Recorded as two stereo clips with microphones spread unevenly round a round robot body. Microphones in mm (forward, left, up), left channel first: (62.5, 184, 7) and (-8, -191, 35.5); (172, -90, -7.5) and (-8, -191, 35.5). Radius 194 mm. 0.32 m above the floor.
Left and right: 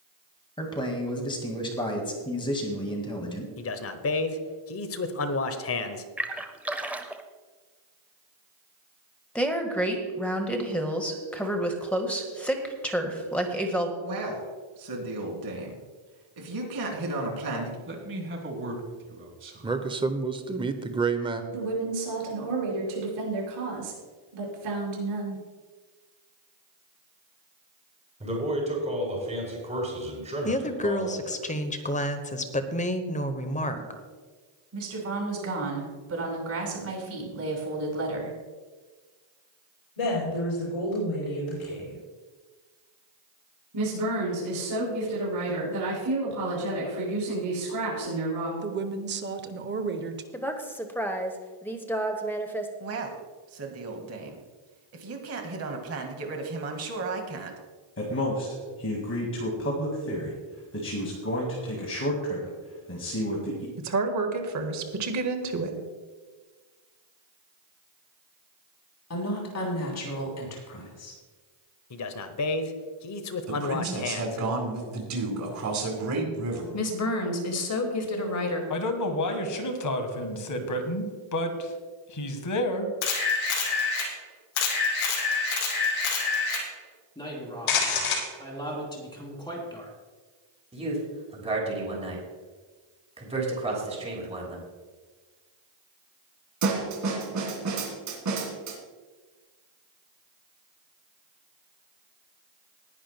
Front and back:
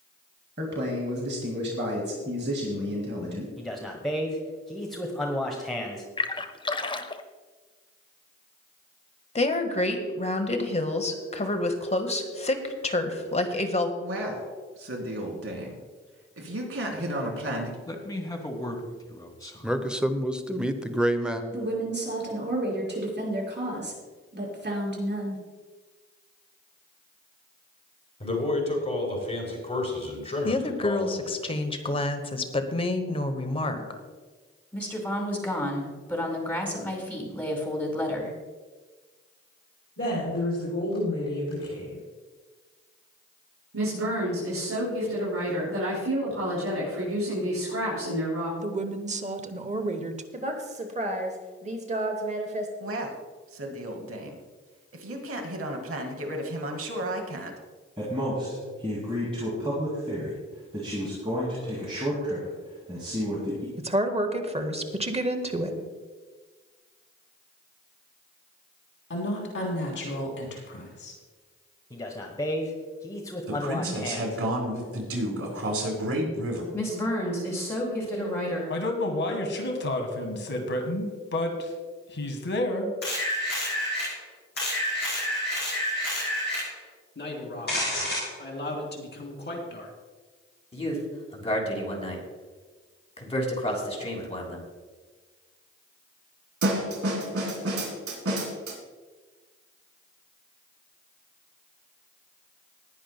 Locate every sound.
0.6 s a man speaking: 155° left, 2 m
3.6 s a man speaking: 105° left, 1.1 m
6.2 s a splash: 10° right, 0.9 m
9.3 s a woman speaking: 5° right, 1.6 m
14.0 s a man speaking: 140° right, 3.5 m
17.9 s a man speaking: 40° right, 3 m
19.6 s a man speaking: 35° right, 0.9 m
21.5 s a woman speaking: 115° right, 6 m
28.2 s a man speaking: 25° right, 6 m
30.4 s a woman speaking: 25° left, 1.0 m
34.7 s a woman speaking: 45° right, 4 m
40.0 s a woman speaking: 90° left, 6.5 m
43.7 s a woman speaking: 150° right, 6 m
48.6 s a woman speaking: 125° right, 1.0 m
50.3 s a woman speaking: 155° left, 1.1 m
52.8 s a man speaking: 155° right, 2.0 m
58.0 s a man speaking: 135° left, 2 m
63.8 s a woman speaking: 90° right, 1.5 m
69.1 s a woman speaking: 35° left, 3 m
71.9 s a man speaking: 85° left, 1.1 m
73.5 s a man speaking: 150° right, 4.5 m
76.7 s a woman speaking: 90° left, 1.9 m
78.7 s a man speaking: 45° left, 1.8 m
83.0 s a camera shutter: 95° left, 3 m
87.2 s a man speaking: straight ahead, 3.5 m
90.7 s a man speaking: 25° right, 3.5 m
96.6 s a snare drum: 150° right, 3.5 m